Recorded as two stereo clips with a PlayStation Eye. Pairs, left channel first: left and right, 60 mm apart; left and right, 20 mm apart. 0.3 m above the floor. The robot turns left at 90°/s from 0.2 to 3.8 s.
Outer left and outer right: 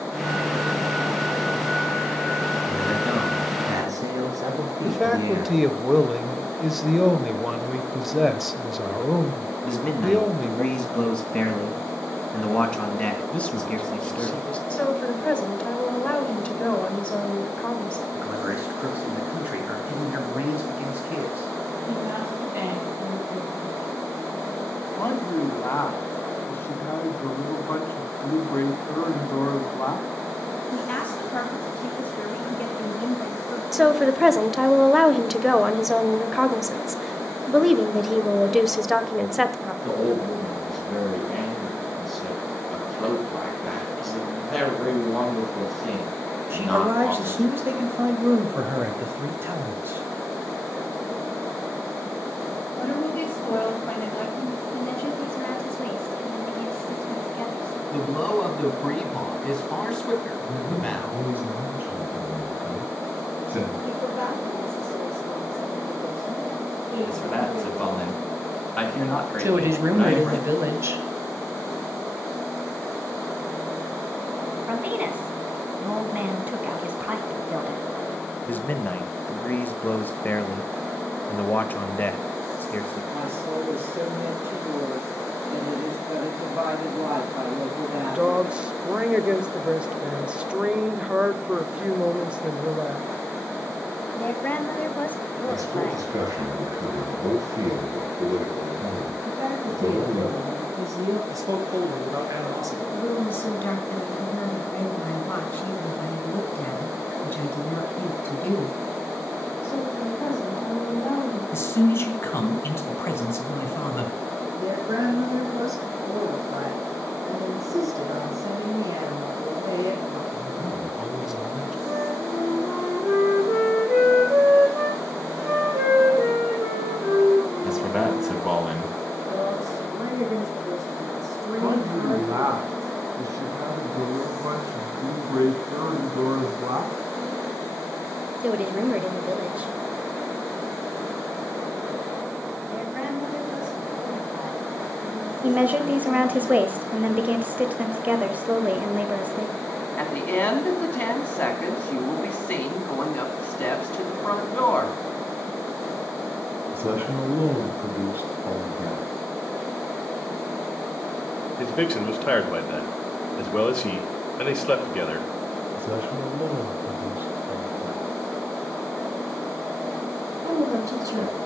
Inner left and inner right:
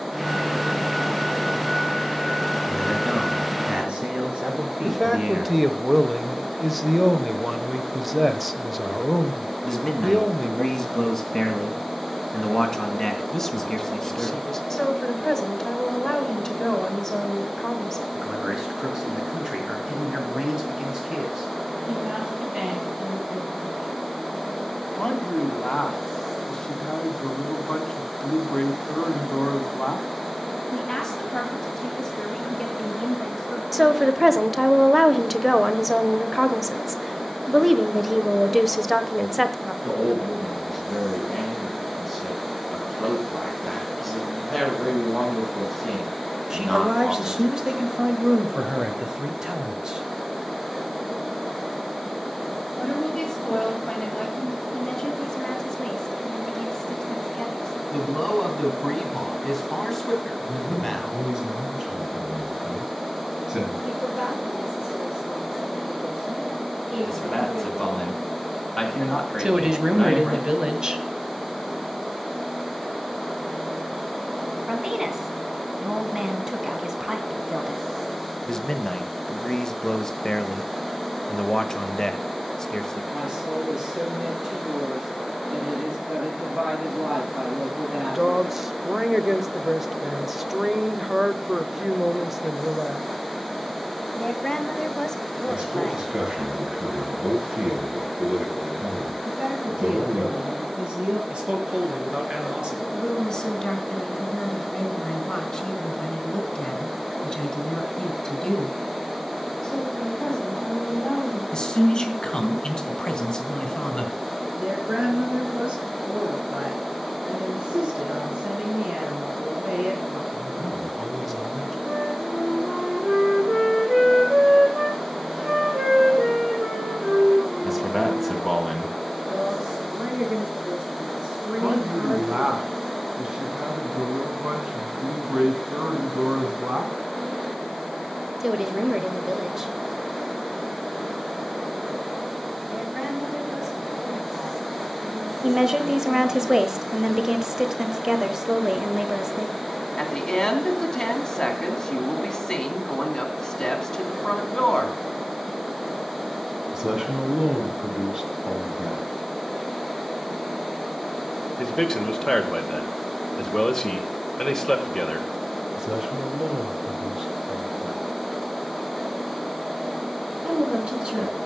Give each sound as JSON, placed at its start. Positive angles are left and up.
{"t": 2.7, "sound": "a man speaking", "azimuth_deg": 20, "distance_m": 4.0}
{"t": 4.8, "sound": "a man speaking", "side_deg": -5, "distance_m": 1.0}
{"t": 9.6, "sound": "a man speaking", "side_deg": 15, "distance_m": 2.5}
{"t": 13.3, "sound": "a man speaking", "side_deg": 20, "distance_m": 1.2}
{"t": 14.7, "sound": "a woman speaking", "side_deg": 15, "distance_m": 2.5}
{"t": 18.1, "sound": "a man speaking", "side_deg": -30, "distance_m": 4.0}
{"t": 21.9, "sound": "a woman speaking", "side_deg": -40, "distance_m": 7.0}
{"t": 25.0, "sound": "a man speaking", "side_deg": 40, "distance_m": 1.8}
{"t": 30.7, "sound": "a woman speaking", "side_deg": 25, "distance_m": 1.6}
{"t": 33.7, "sound": "a woman speaking", "side_deg": -5, "distance_m": 0.9}
{"t": 39.8, "sound": "a man speaking", "side_deg": 5, "distance_m": 3.0}
{"t": 46.5, "sound": "a man speaking", "side_deg": -40, "distance_m": 1.2}
{"t": 52.8, "sound": "a woman speaking", "side_deg": 30, "distance_m": 2.0}
{"t": 54.7, "sound": "a woman speaking", "side_deg": 20, "distance_m": 2.5}
{"t": 57.9, "sound": "a man speaking", "side_deg": 10, "distance_m": 3.0}
{"t": 60.4, "sound": "a man speaking", "side_deg": -35, "distance_m": 4.0}
{"t": 63.9, "sound": "a woman speaking", "side_deg": -45, "distance_m": 6.5}
{"t": 67.0, "sound": "a man speaking", "side_deg": 15, "distance_m": 3.0}
{"t": 69.4, "sound": "a woman speaking", "side_deg": -45, "distance_m": 1.6}
{"t": 74.7, "sound": "a woman speaking", "side_deg": -30, "distance_m": 2.0}
{"t": 78.5, "sound": "a man speaking", "side_deg": 30, "distance_m": 1.0}
{"t": 83.1, "sound": "a woman speaking", "side_deg": -35, "distance_m": 6.5}
{"t": 88.1, "sound": "a woman speaking", "side_deg": -20, "distance_m": 0.9}
{"t": 94.2, "sound": "a woman speaking", "side_deg": 30, "distance_m": 1.4}
{"t": 95.5, "sound": "a man speaking", "side_deg": -70, "distance_m": 5.0}
{"t": 99.2, "sound": "a man speaking", "side_deg": -75, "distance_m": 5.5}
{"t": 101.3, "sound": "a man speaking", "side_deg": -75, "distance_m": 4.0}
{"t": 102.9, "sound": "a woman speaking", "side_deg": 30, "distance_m": 3.0}
{"t": 109.6, "sound": "a woman speaking", "side_deg": 35, "distance_m": 2.0}
{"t": 111.5, "sound": "a man speaking", "side_deg": 45, "distance_m": 2.0}
{"t": 114.5, "sound": "a woman speaking", "side_deg": -75, "distance_m": 3.5}
{"t": 120.3, "sound": "a man speaking", "side_deg": -10, "distance_m": 1.7}
{"t": 121.8, "sound": "a flute", "side_deg": -50, "distance_m": 6.0}
{"t": 127.6, "sound": "a man speaking", "side_deg": -10, "distance_m": 2.5}
{"t": 129.2, "sound": "a woman speaking", "side_deg": -65, "distance_m": 5.5}
{"t": 131.6, "sound": "a man speaking", "side_deg": -65, "distance_m": 3.0}
{"t": 138.4, "sound": "a woman speaking", "side_deg": -25, "distance_m": 0.9}
{"t": 142.6, "sound": "a woman speaking", "side_deg": -15, "distance_m": 3.0}
{"t": 145.4, "sound": "a woman speaking", "side_deg": -30, "distance_m": 1.1}
{"t": 150.0, "sound": "a woman speaking", "side_deg": 25, "distance_m": 2.5}
{"t": 156.7, "sound": "a man speaking", "side_deg": -40, "distance_m": 2.0}
{"t": 161.6, "sound": "a man speaking", "side_deg": 15, "distance_m": 1.2}
{"t": 165.8, "sound": "a man speaking", "side_deg": -35, "distance_m": 1.2}
{"t": 170.4, "sound": "a woman speaking", "side_deg": -70, "distance_m": 4.5}